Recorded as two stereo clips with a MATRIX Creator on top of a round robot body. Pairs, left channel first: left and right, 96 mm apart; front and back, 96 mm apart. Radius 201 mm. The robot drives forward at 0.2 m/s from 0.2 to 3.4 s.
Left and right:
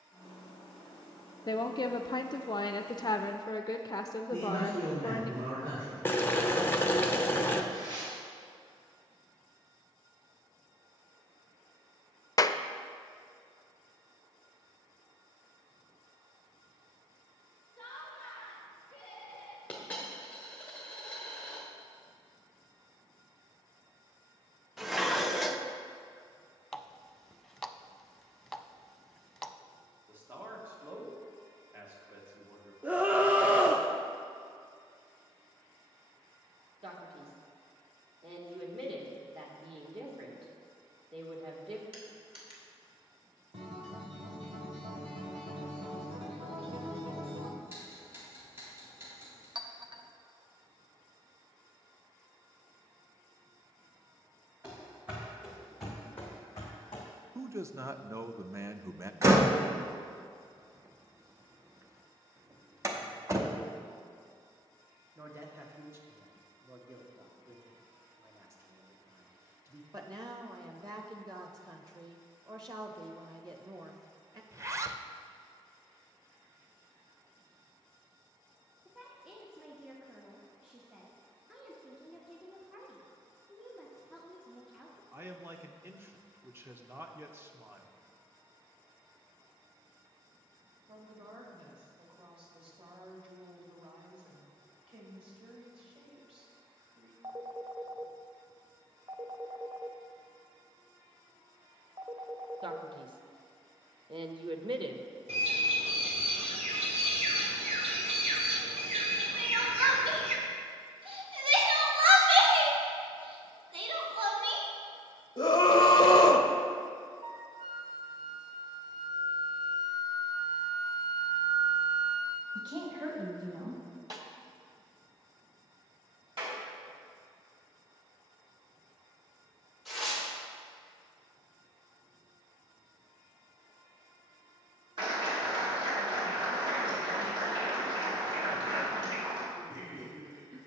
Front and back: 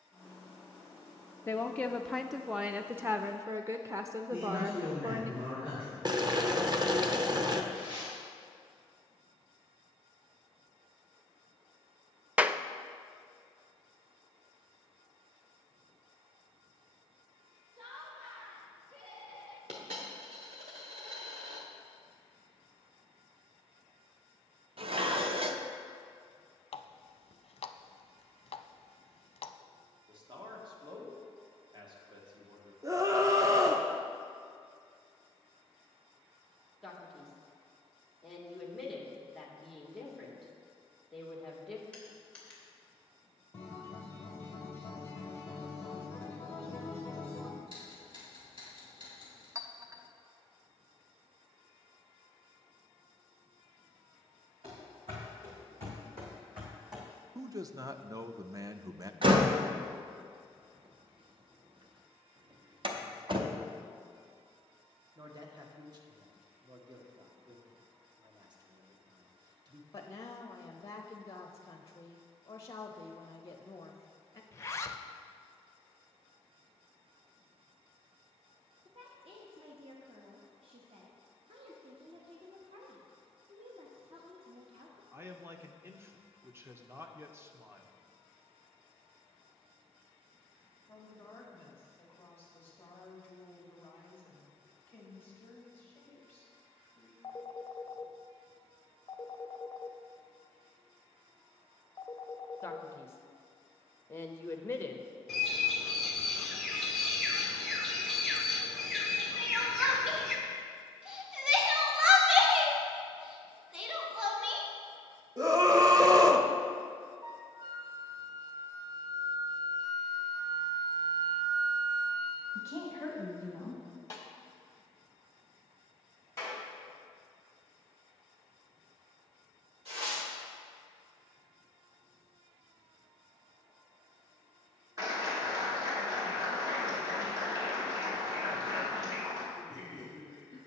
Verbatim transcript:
They won't give a pint of wine at the tavern for a good cast of the The bar, industrial or men an... of our country. The star explode? Asked Betsy wonderingly. Socrates, and you admitted that being different, they would have different... Who does not know the man who met... Nor death hath reached me yet, nor guilt doth with him, my master will reply. To be... But now I am back in God's country, or shall be when I get north. And... The fact is, my dear Colonel, she said, I am thinking of giving a party. You must help me to make out... I am like an infant which has not yet smiled. From the darkness across the star-jeweled horizon came mysterious shapes. Socrates, and you admitted... They don't love me! They don't love me! They don't love me! He can't hurt you, you know.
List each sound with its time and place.
1.5 s a woman speaking: 60° left, 0.6 m; by 5.3 s 125° left, 0.6 m
4.3 s a man speaking: 110° right, 2.5 m
6.0 s boiling: 150° left, 1.0 m
7.7 s tearing paper: 135° right, 2 m
12.4 s a clap: 110° left, 0.6 m
17.8 s laughter: 165° left, 3 m
19.7 s a dropped coin: 165° left, 0.7 m
24.8 s dishes clattering: straight behind, 0.8 m
26.7 s a running tap: straight ahead, 0.5 m
30.1 s a man speaking: 155° right, 1.9 m
32.8 s a scream: 155° right, 0.8 m
36.8 s a man speaking: 90° right, 2.5 m
41.9 s crushing: 80° right, 3 m
43.5 s a guitar: 70° right, 1.0 m
47.6 s ticking: 155° right, 4 m
49.5 s a clink: 125° right, 1.0 m
54.6 s running footsteps: 160° right, 3 m; by 57.0 s 130° left, 1.7 m
57.4 s a man speaking: 140° right, 0.7 m
59.2 s a door slam: 150° right, 0.9 m
65.2 s a man speaking: 150° right, 1.5 m
69.9 s a woman speaking: 50° right, 0.9 m
74.5 s a zipper: 45° right, 0.8 m
78.8 s a woman speaking: 170° right, 1.1 m
85.1 s a man speaking: 135° right, 1.0 m
90.9 s a woman speaking: 70° right, 2.5 m
97.2 s a phone ringing: 45° right, 0.8 m
102.6 s a man speaking: 65° right, 1.0 m
105.3 s a bird: 85° right, 1.0 m
109.4 s crying: 100° right, 1.5 m
115.4 s a scream: 130° left, 0.9 m
117.2 s a flute: 125° right, 0.9 m
122.5 s a woman speaking: 55° right, 1.7 m
124.1 s a snare drum: 55° right, 1.4 m
126.4 s a clap: 60° right, 3.5 m
129.8 s tearing paper: straight behind, 3 m
135.0 s a clap: 125° right, 2.5 m
139.5 s laughter: 55° right, 3.5 m